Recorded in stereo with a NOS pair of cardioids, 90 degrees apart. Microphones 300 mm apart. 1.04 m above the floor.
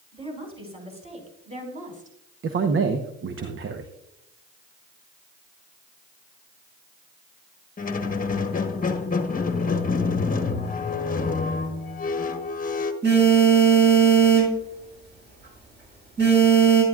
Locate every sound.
0.1 s a woman speaking: 20° right, 6.5 m; by 2.1 s 25° right, 5 m
2.4 s a man speaking: 40° right, 1.0 m
7.8 s a squeak: 25° left, 1.3 m
13.0 s a phone buzzing: 35° right, 6 m